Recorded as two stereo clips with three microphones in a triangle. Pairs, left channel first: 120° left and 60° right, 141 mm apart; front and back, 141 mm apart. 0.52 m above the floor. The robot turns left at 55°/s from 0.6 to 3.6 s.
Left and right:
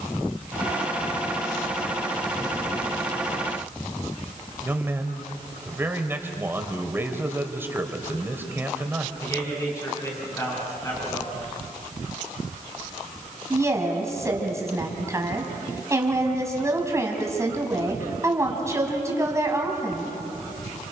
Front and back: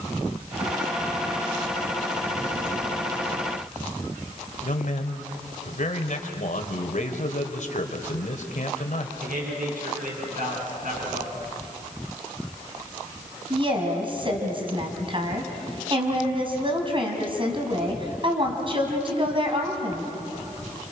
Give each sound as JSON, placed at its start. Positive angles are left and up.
{"t": 4.6, "sound": "a man speaking", "azimuth_deg": 15, "distance_m": 2.5}
{"t": 9.2, "sound": "a man speaking", "azimuth_deg": -170, "distance_m": 6.5}
{"t": 13.5, "sound": "a woman speaking", "azimuth_deg": -130, "distance_m": 4.0}